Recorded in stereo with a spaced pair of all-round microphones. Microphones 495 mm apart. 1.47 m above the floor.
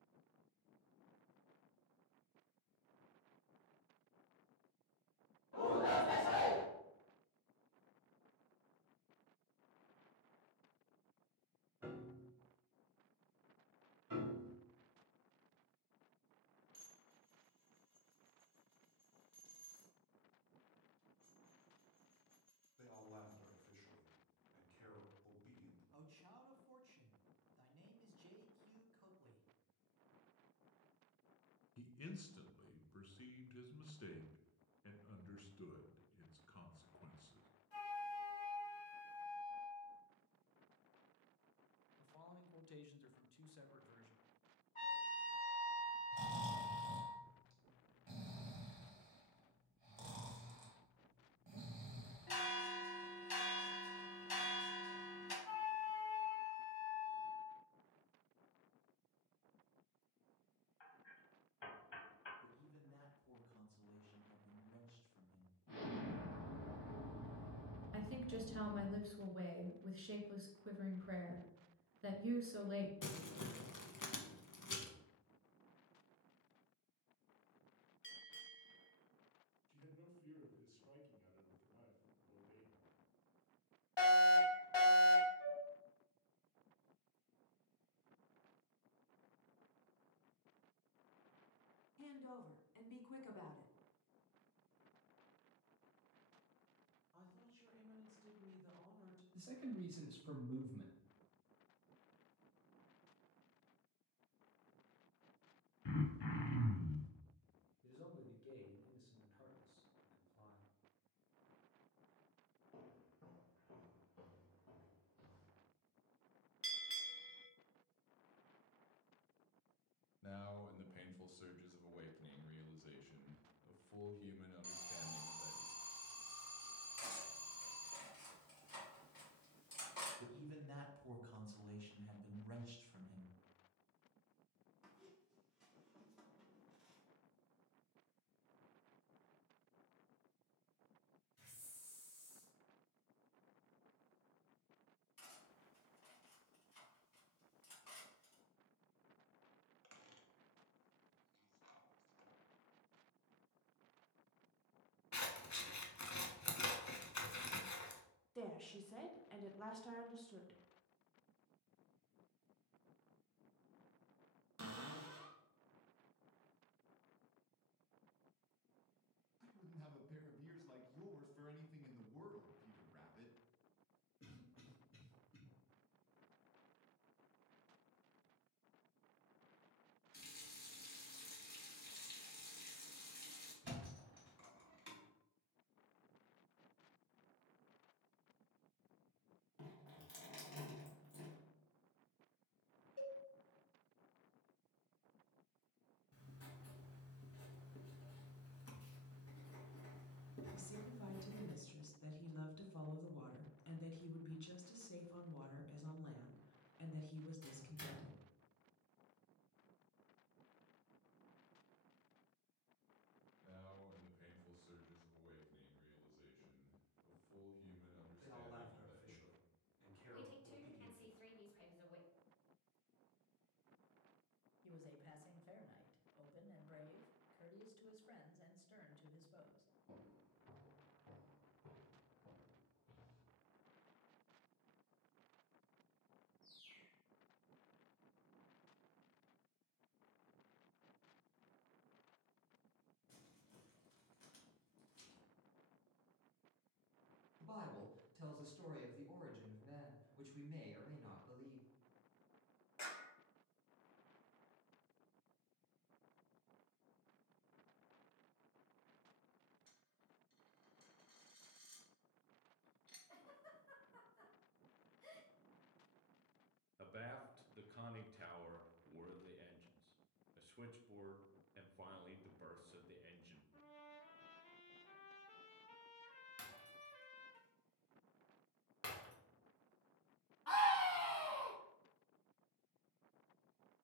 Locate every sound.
5.5 s a shout: 45° left (ahead or behind), 0.8 m
11.8 s a piano: 5° right (ahead or behind), 0.6 m
14.1 s a piano: 40° right (ahead or behind), 1.2 m
16.7 s dishes clattering: 25° right (ahead or behind), 1.1 m
22.8 s a man speaking: 75° left (ahead or behind), 1.4 m
25.9 s a man speaking: 50° right (ahead or behind), 0.7 m
31.8 s a man speaking: 30° left (ahead or behind), 0.6 m
37.7 s a flute: 65° left (ahead or behind), 0.8 m
42.0 s a man speaking: 55° left (ahead or behind), 0.5 m
44.8 s a trumpet: 80° left, 2.5 m
46.1 s snoring: 60° right (ahead or behind), 1.0 m
52.3 s a bell: 50° left (ahead or behind), 0.8 m
55.5 s a flute: 70° left (ahead or behind), 2.5 m
60.8 s hammering: 60° left (ahead or behind), 1.0 m
62.4 s a man speaking: 55° left (ahead or behind), 1.8 m
65.7 s an explosion: 50° left (ahead or behind), 2 m
67.9 s a woman speaking: 25° right (ahead or behind), 0.9 m
73.0 s crumpling: 40° left (ahead or behind), 0.6 m
78.0 s a bell: 25° left (ahead or behind), 0.8 m
79.7 s a man speaking: 50° right (ahead or behind), 1.3 m
84.0 s a fire alarm: 60° left (ahead or behind), 1.8 m
85.4 s a flute: 25° left (ahead or behind), 0.9 m
92.0 s a woman speaking: 40° left (ahead or behind), 0.8 m
97.1 s a woman speaking: 5° right (ahead or behind), 1.5 m
99.3 s a man speaking: 90° right, 1.0 m
105.8 s throat clearing: 55° left (ahead or behind), 0.7 m
107.8 s a man speaking: 65° left (ahead or behind), 0.8 m
112.7 s footsteps: 10° left (ahead or behind), 1.6 m; by 115.5 s 55° left (ahead or behind), 3.5 m
116.6 s a bell: 25° right (ahead or behind), 1.0 m
120.2 s a man speaking: 80° left, 0.7 m
124.6 s an alarm: 45° right (ahead or behind), 0.9 m
127.0 s cutlery clinking: 45° left (ahead or behind), 2.5 m
130.2 s a man speaking: 50° right (ahead or behind), 1.1 m
134.8 s a squeak: centre (ahead or behind), 1.0 m
141.4 s a hiss: 30° left (ahead or behind), 1.8 m
145.2 s cutlery clinking: 40° left (ahead or behind), 2.5 m
149.8 s a squeak: 35° right (ahead or behind), 0.6 m
155.1 s scissors: 35° left (ahead or behind), 0.5 m
158.3 s a woman speaking: centre (ahead or behind), 0.9 m
164.6 s a cupboard door: 35° right (ahead or behind), 0.6 m
169.4 s a man speaking: centre (ahead or behind), 1.3 m
174.2 s a cough: 25° left (ahead or behind), 1.6 m
180.1 s a running tap: 20° left (ahead or behind), 0.9 m
183.6 s a thud: 50° right (ahead or behind), 1.2 m
189.6 s dripping: 80° left, 1.7 m
193.0 s a cowbell: 50° left (ahead or behind), 0.9 m
196.1 s writing: 30° left (ahead or behind), 0.9 m
200.5 s a woman speaking: 35° left (ahead or behind), 0.9 m
207.4 s a microwave: 20° right (ahead or behind), 1.4 m
213.4 s a man speaking: 50° left (ahead or behind), 2.5 m
218.2 s a man speaking: 75° left (ahead or behind), 2.5 m
220.1 s a woman speaking: 80° left, 2 m
224.6 s a man speaking: 80° left, 0.8 m
229.9 s footsteps: 40° left (ahead or behind), 2.0 m; by 233.2 s 65° left (ahead or behind), 3.5 m
236.4 s a bird: 70° left (ahead or behind), 2 m
243.1 s crumpling: 55° left (ahead or behind), 1.2 m
247.4 s a woman speaking: 55° right (ahead or behind), 1.7 m
252.8 s a clap: 70° left (ahead or behind), 1.2 m
259.7 s a dropped coin: 40° right (ahead or behind), 1.2 m
263.1 s a giggle: 5° left (ahead or behind), 1.4 m
266.8 s a man speaking: 20° right (ahead or behind), 0.6 m
273.5 s a trumpet: 15° left (ahead or behind), 0.6 m
276.4 s breaking glass: 30° left (ahead or behind), 0.9 m
280.5 s a scream: 40° left (ahead or behind), 1.0 m